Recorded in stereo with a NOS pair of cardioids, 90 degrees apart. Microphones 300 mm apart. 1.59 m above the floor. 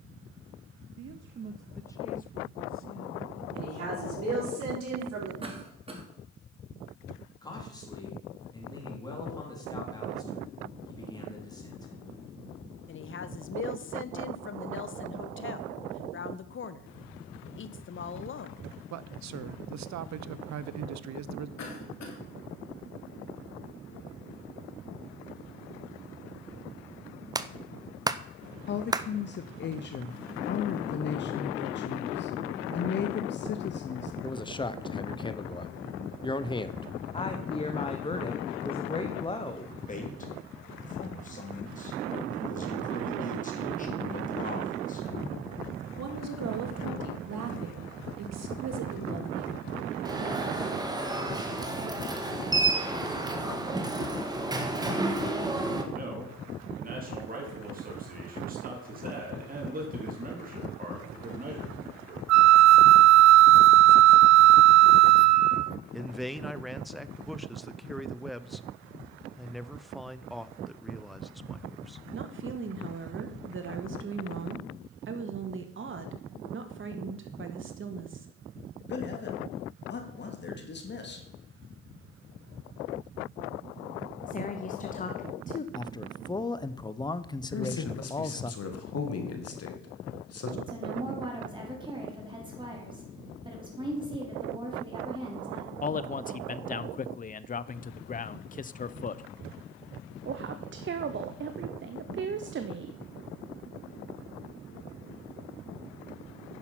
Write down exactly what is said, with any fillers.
The instruments of the chase were sent. And he has his bills sent in from the... Cautiously, and leaning well upon the stout baluster, he began the descent. And he has his meals sent in from the Nelson Hotel, round the corner. He eats them all alone. But, sir, the stoppage of private industry is the... Re All the kings of Asia honored the nation of their chiefs and made them citizens. It was a shock to have your candle go out. Your own hand. I fear my verdict was a great blow. Eight. From science was included the exclusion of the prophets. One was a girl of twenty, laughing, exquisitely lovely. No, the National Rifle Association stopped his ad and lifted his membership card for good measure. In vain I ransack the bushes that carry the webs. I never find aught that realizes my hopes. Not feeling, however, that I was doing wrong, I was only awed, not frightened by the stillness. Good heaven, what was there to dismiss? Sarah used to talk too. After a full and prolonged consideration of all sides. Some sort of homing instinct. Such a... So no more water was ever carried for the head squires. But it was plain to see that the war for the upper hand was not... All at once he bent down quickly and, dropping to the ground, kissed her foot. Oh, how terrible everything appears to me.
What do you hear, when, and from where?
1.0 s a woman speaking: 55° right, 0.8 m; by 3.4 s 55° left, 1.8 m
3.5 s a woman speaking: 55° right, 5.5 m
5.4 s a cough: 20° right, 3 m
7.4 s a man speaking: 15° left, 3.5 m
12.9 s a woman speaking: 45° left, 1.1 m
18.9 s a man speaking: 65° right, 0.7 m
21.6 s a cough: 60° left, 4 m
27.4 s a clap: 15° right, 0.5 m
28.7 s a woman speaking: 35° left, 0.7 m
34.2 s a man speaking: 15° left, 0.7 m
37.1 s a woman speaking: 20° left, 1.0 m
39.9 s a man speaking: 25° left, 3 m
46.0 s a woman speaking: 60° right, 2 m
50.0 s an alarm: 10° right, 1.7 m
55.9 s a man speaking: 30° right, 3.5 m
62.3 s a flute: 65° right, 0.5 m
65.9 s a man speaking: straight ahead, 0.5 m
72.1 s a woman speaking: 40° right, 1.8 m
78.8 s a man speaking: 35° left, 2 m
84.3 s a woman speaking: 25° left, 0.8 m
85.8 s a man speaking: 15° left, 0.7 m
87.5 s a man speaking: 55° left, 2 m
90.7 s a woman speaking: 15° right, 4 m
95.8 s a man speaking: 30° left, 0.6 m
100.2 s a woman speaking: 40° right, 0.8 m